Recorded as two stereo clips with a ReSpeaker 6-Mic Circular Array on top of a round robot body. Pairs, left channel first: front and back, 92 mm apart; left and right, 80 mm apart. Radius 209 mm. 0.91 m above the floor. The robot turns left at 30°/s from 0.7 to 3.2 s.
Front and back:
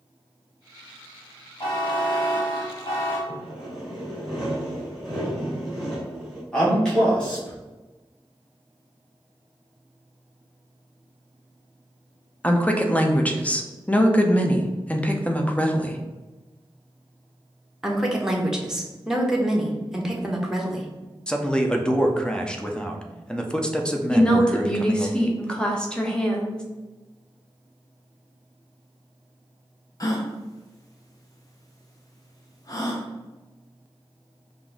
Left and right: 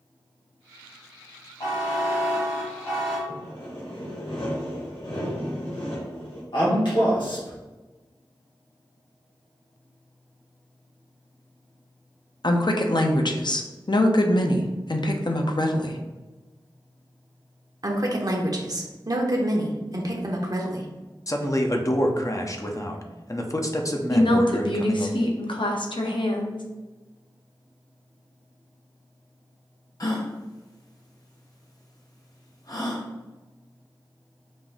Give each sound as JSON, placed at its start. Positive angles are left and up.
{"t": 1.6, "sound": "a buzzer", "azimuth_deg": 50, "distance_m": 1.6}
{"t": 3.3, "sound": "sawing", "azimuth_deg": 90, "distance_m": 2.0}
{"t": 6.5, "sound": "a man speaking", "azimuth_deg": 80, "distance_m": 1.8}
{"t": 12.4, "sound": "a woman speaking", "azimuth_deg": 75, "distance_m": 0.7}
{"t": 17.8, "sound": "a woman speaking", "azimuth_deg": -95, "distance_m": 1.0}
{"t": 21.3, "sound": "a man speaking", "azimuth_deg": 80, "distance_m": 0.8}
{"t": 24.1, "sound": "a woman speaking", "azimuth_deg": 80, "distance_m": 0.8}
{"t": 30.0, "sound": "a gasp", "azimuth_deg": 50, "distance_m": 0.9}